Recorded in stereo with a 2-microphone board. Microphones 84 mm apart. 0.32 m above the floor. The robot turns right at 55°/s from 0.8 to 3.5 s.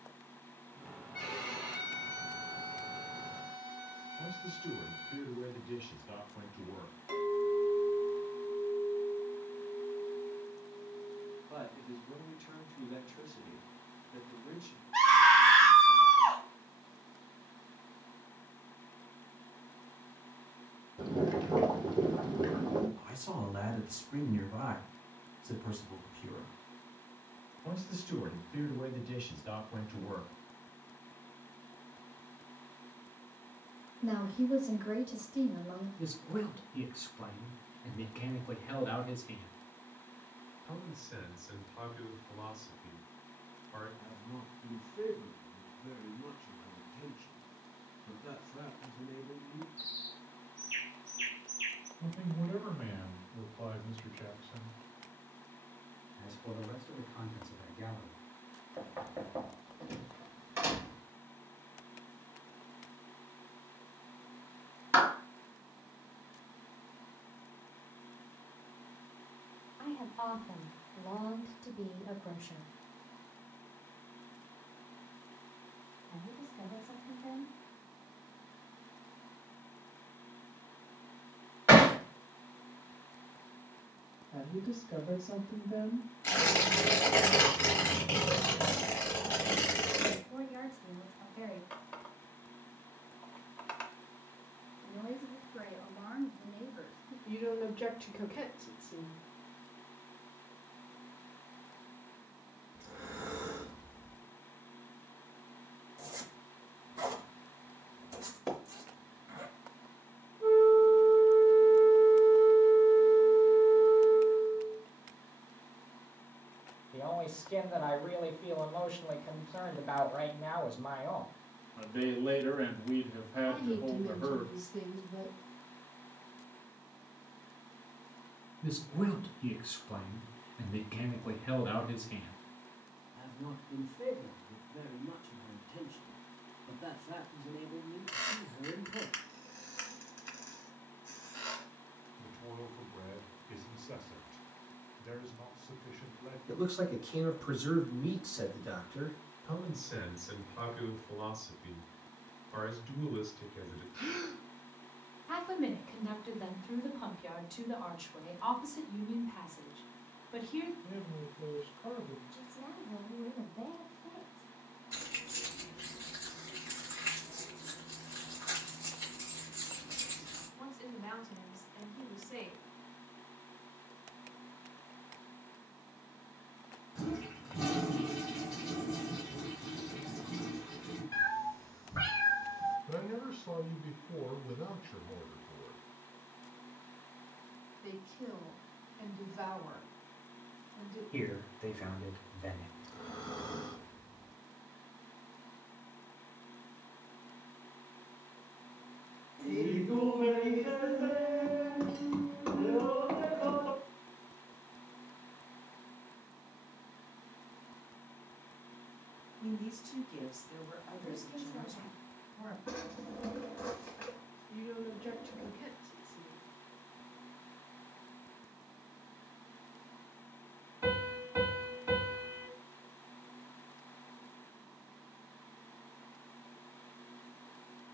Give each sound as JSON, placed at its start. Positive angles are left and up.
{"t": 1.1, "sound": "a violin", "azimuth_deg": 170, "distance_m": 1.5}
{"t": 4.2, "sound": "a man speaking", "side_deg": -25, "distance_m": 1.7}
{"t": 7.1, "sound": "a clink", "side_deg": -40, "distance_m": 1.3}
{"t": 11.5, "sound": "a man speaking", "side_deg": -20, "distance_m": 1.5}
{"t": 14.9, "sound": "a scream", "side_deg": 5, "distance_m": 2.0}
{"t": 21.0, "sound": "boiling", "side_deg": -85, "distance_m": 1.0}
{"t": 23.0, "sound": "a man speaking", "side_deg": -20, "distance_m": 1.9}
{"t": 27.6, "sound": "a man speaking", "side_deg": -20, "distance_m": 1.9}
{"t": 34.0, "sound": "a woman speaking", "side_deg": -30, "distance_m": 1.5}
{"t": 36.0, "sound": "a man speaking", "side_deg": 25, "distance_m": 1.3}
{"t": 40.6, "sound": "a man speaking", "side_deg": -10, "distance_m": 1.9}
{"t": 44.0, "sound": "a man speaking", "side_deg": 20, "distance_m": 1.2}
{"t": 49.8, "sound": "a bird", "side_deg": -35, "distance_m": 0.9}
{"t": 52.0, "sound": "a man speaking", "side_deg": 0, "distance_m": 1.9}
{"t": 56.2, "sound": "a man speaking", "side_deg": -20, "distance_m": 1.8}
{"t": 58.8, "sound": "knocking", "side_deg": -30, "distance_m": 0.7}
{"t": 64.9, "sound": "a clap", "side_deg": -30, "distance_m": 2.0}
{"t": 69.8, "sound": "a woman speaking", "side_deg": 20, "distance_m": 0.9}
{"t": 76.1, "sound": "a woman speaking", "side_deg": -10, "distance_m": 1.4}
{"t": 81.7, "sound": "hammering", "side_deg": -30, "distance_m": 1.7}
{"t": 84.3, "sound": "a woman speaking", "side_deg": -20, "distance_m": 1.5}
{"t": 86.2, "sound": "tearing paper", "side_deg": 30, "distance_m": 0.9}
{"t": 90.3, "sound": "a woman speaking", "side_deg": -5, "distance_m": 1.5}
{"t": 91.7, "sound": "a running tap", "side_deg": 15, "distance_m": 0.5}
{"t": 94.8, "sound": "a woman speaking", "side_deg": 20, "distance_m": 1.5}
{"t": 97.2, "sound": "a woman speaking", "side_deg": 15, "distance_m": 0.8}
{"t": 102.8, "sound": "breathing", "side_deg": -30, "distance_m": 1.9}
{"t": 106.0, "sound": "a zipper", "side_deg": -50, "distance_m": 0.9}
{"t": 108.5, "sound": "a splash", "side_deg": 5, "distance_m": 0.8}
{"t": 110.4, "sound": "a flute", "side_deg": 0, "distance_m": 1.4}
{"t": 116.9, "sound": "a man speaking", "side_deg": 15, "distance_m": 0.9}
{"t": 121.8, "sound": "a man speaking", "side_deg": -20, "distance_m": 1.4}
{"t": 123.5, "sound": "a woman speaking", "side_deg": -5, "distance_m": 1.0}
{"t": 128.6, "sound": "a man speaking", "side_deg": 25, "distance_m": 1.3}
{"t": 133.2, "sound": "a man speaking", "side_deg": -35, "distance_m": 1.7}
{"t": 138.1, "sound": "a squeak", "side_deg": 30, "distance_m": 0.7}
{"t": 142.2, "sound": "a man speaking", "side_deg": -10, "distance_m": 0.8}
{"t": 146.5, "sound": "a man speaking", "side_deg": -15, "distance_m": 1.7}
{"t": 149.4, "sound": "a man speaking", "side_deg": -5, "distance_m": 1.8}
{"t": 153.9, "sound": "a gasp", "side_deg": 15, "distance_m": 2.0}
{"t": 155.3, "sound": "a woman speaking", "side_deg": 10, "distance_m": 1.2}
{"t": 160.8, "sound": "a man speaking", "side_deg": 30, "distance_m": 1.0}
{"t": 162.3, "sound": "a woman speaking", "side_deg": 10, "distance_m": 1.3}
{"t": 164.9, "sound": "keys jangling", "side_deg": -35, "distance_m": 1.1}
{"t": 170.6, "sound": "a woman speaking", "side_deg": 0, "distance_m": 2.0}
{"t": 176.9, "sound": "a toilet flushing", "side_deg": -5, "distance_m": 1.8}
{"t": 181.1, "sound": "a cat meowing", "side_deg": 50, "distance_m": 0.7}
{"t": 182.9, "sound": "a man speaking", "side_deg": 20, "distance_m": 1.0}
{"t": 187.8, "sound": "a woman speaking", "side_deg": -40, "distance_m": 1.6}
{"t": 191.1, "sound": "a man speaking", "side_deg": 20, "distance_m": 1.1}
{"t": 192.8, "sound": "breathing", "side_deg": 75, "distance_m": 0.6}
{"t": 199.4, "sound": "laughter", "side_deg": -15, "distance_m": 1.3}
{"t": 209.4, "sound": "a woman speaking", "side_deg": 5, "distance_m": 1.8}
{"t": 210.9, "sound": "a woman speaking", "side_deg": 10, "distance_m": 2.0}
{"t": 212.7, "sound": "a drawer", "side_deg": 25, "distance_m": 1.3}
{"t": 214.5, "sound": "a woman speaking", "side_deg": -15, "distance_m": 1.3}
{"t": 220.8, "sound": "a piano", "side_deg": -40, "distance_m": 1.8}